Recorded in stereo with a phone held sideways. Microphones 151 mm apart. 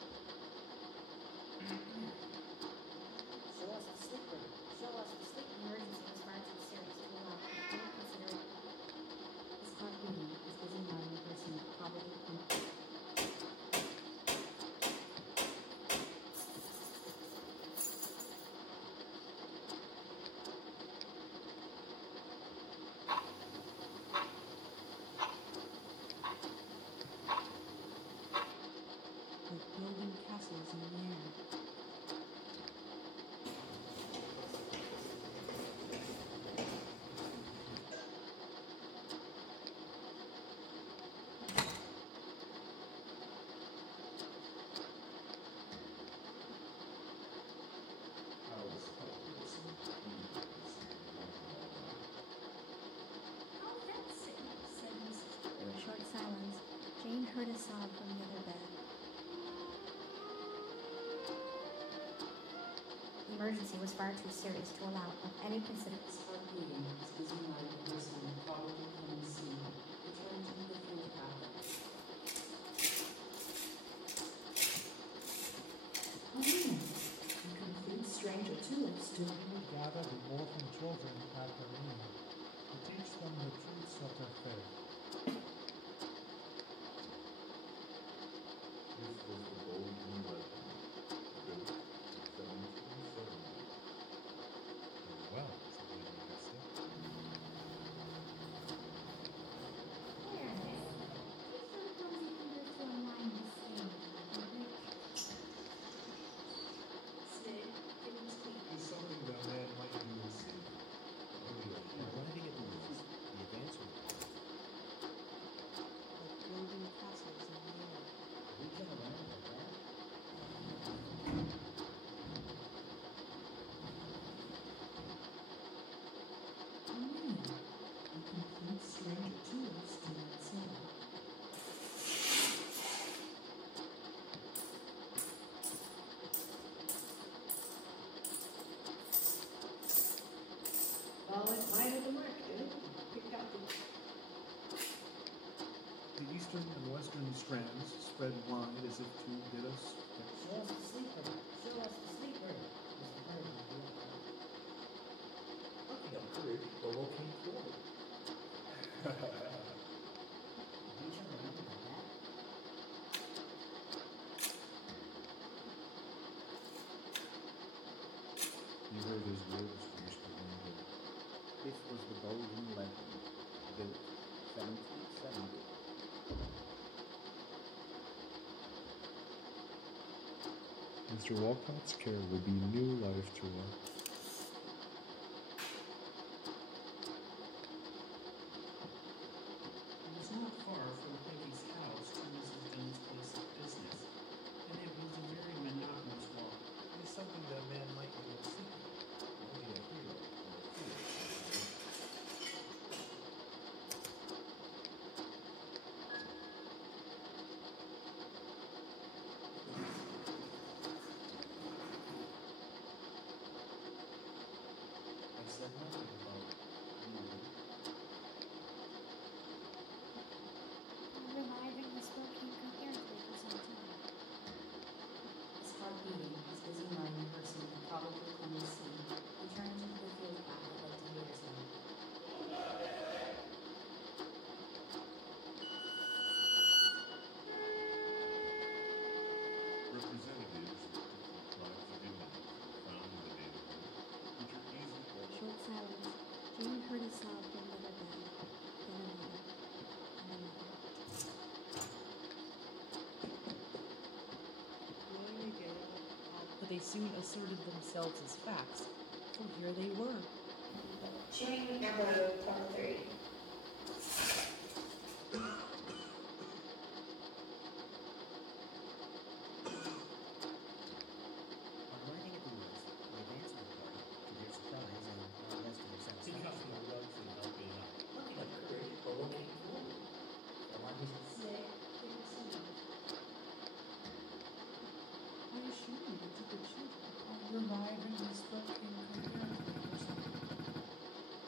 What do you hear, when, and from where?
1.6 s breathing: 20° right (ahead or behind), 3 m
3.5 s a man speaking: 15° left (ahead or behind), 3 m
5.5 s a woman speaking: 10° right (ahead or behind), 2.5 m
7.3 s a cat meowing: 20° right (ahead or behind), 3.5 m
9.6 s a woman speaking: 15° right (ahead or behind), 1.5 m
12.5 s a gunshot: 55° left (ahead or behind), 1.7 m
16.3 s keys jangling: 5° left (ahead or behind), 2 m
23.1 s ticking: 25° right (ahead or behind), 0.7 m
29.5 s a woman speaking: 35° right (ahead or behind), 1.5 m
33.5 s footsteps: 35° left (ahead or behind), 2 m; by 37.8 s 65° left (ahead or behind), 4.5 m
37.9 s a cowbell: 35° left (ahead or behind), 9 m
41.5 s a door slam: 60° left (ahead or behind), 1.2 m
48.5 s a man speaking: centre (ahead or behind), 9 m
53.6 s a woman speaking: 85° left, 2.5 m
55.6 s a woman speaking: 5° left (ahead or behind), 0.9 m
59.2 s a flute: 35° right (ahead or behind), 1.7 m
63.3 s a woman speaking: 15° right (ahead or behind), 1.5 m
66.0 s a woman speaking: 30° left (ahead or behind), 8 m
71.6 s a camera shutter: 45° left (ahead or behind), 4 m
76.3 s a woman speaking: 80° left, 5 m
79.3 s a man speaking: 40° left (ahead or behind), 0.9 m
85.3 s a snare drum: 50° left (ahead or behind), 1.7 m
89.0 s a man speaking: 10° right (ahead or behind), 1.9 m
95.0 s a man speaking: 75° right (ahead or behind), 0.7 m
96.8 s footsteps: 20° left (ahead or behind), 8.5 m; by 101.2 s centre (ahead or behind), 9.5 m
100.2 s a woman speaking: 20° left (ahead or behind), 2 m
104.8 s a bird: 5° right (ahead or behind), 1.6 m
107.2 s a woman speaking: 65° left (ahead or behind), 4 m
108.6 s a man speaking: 25° left (ahead or behind), 4 m
112.0 s a man speaking: 55° left (ahead or behind), 0.7 m
114.1 s a finger snap: 65° left (ahead or behind), 0.8 m
116.2 s a woman speaking: 25° left (ahead or behind), 1.0 m
118.5 s a man speaking: 70° left (ahead or behind), 1.8 m
120.3 s a sliding door: 55° left (ahead or behind), 4 m
126.9 s a woman speaking: 85° left, 3 m
131.5 s chopping: 40° left (ahead or behind), 5.5 m
134.6 s a dropped coin: 55° left (ahead or behind), 3.5 m
141.2 s a woman speaking: 40° left (ahead or behind), 7.5 m
143.7 s a camera shutter: 5° right (ahead or behind), 7 m
146.2 s a man speaking: 25° left (ahead or behind), 1.3 m
150.3 s a man speaking: 70° left (ahead or behind), 2 m
155.9 s a man speaking: 25° right (ahead or behind), 4.5 m
158.7 s laughter: 5° left (ahead or behind), 1.2 m
160.9 s a man speaking: 10° right (ahead or behind), 6.5 m
163.1 s a camera shutter: 45° left (ahead or behind), 1.3 m
168.9 s a man speaking: 80° left, 0.7 m
171.6 s a man speaking: centre (ahead or behind), 0.5 m
176.3 s a thud: 50° left (ahead or behind), 7 m
181.1 s a man speaking: 60° left (ahead or behind), 0.6 m
183.9 s tape being pulled: 45° left (ahead or behind), 0.8 m
185.6 s a clap: 5° left (ahead or behind), 8 m
190.1 s a woman speaking: 80° left, 3 m
196.9 s a man speaking: 20° right (ahead or behind), 1.6 m
200.7 s dishes clattering: 10° left (ahead or behind), 4 m
203.9 s a finger snap: 55° left (ahead or behind), 0.8 m
206.1 s a piano: 25° right (ahead or behind), 1.7 m
209.5 s a sliding door: 15° right (ahead or behind), 6.5 m
215.4 s a man speaking: 35° left (ahead or behind), 2.5 m
221.0 s a woman speaking: 65° left (ahead or behind), 1.5 m
225.6 s a woman speaking: 10° right (ahead or behind), 3.5 m
232.2 s a shout: 5° left (ahead or behind), 7 m
235.6 s a violin: 50° left (ahead or behind), 1.9 m
237.4 s a flute: 50° left (ahead or behind), 3.5 m
239.9 s a man speaking: 85° left, 2 m
245.1 s a woman speaking: 20° right (ahead or behind), 0.6 m
250.9 s a cupboard door: 45° left (ahead or behind), 0.8 m
253.2 s knocking: 60° left (ahead or behind), 1.4 m
255.1 s a woman speaking: 65° left (ahead or behind), 0.9 m
256.6 s a woman speaking: 40° left (ahead or behind), 0.8 m
260.7 s chewing: 60° left (ahead or behind), 4.5 m
265.3 s a cough: 5° right (ahead or behind), 3 m
271.9 s a man speaking: 75° left (ahead or behind), 0.8 m
276.3 s a man speaking: 80° left, 1.8 m
278.1 s a man speaking: 30° left (ahead or behind), 5.5 m
281.2 s a woman speaking: 20° right (ahead or behind), 8 m
285.5 s a woman speaking: 35° left (ahead or behind), 1.5 m
287.1 s a woman speaking: 30° left (ahead or behind), 1.4 m
289.2 s a gunshot: 10° right (ahead or behind), 1.3 m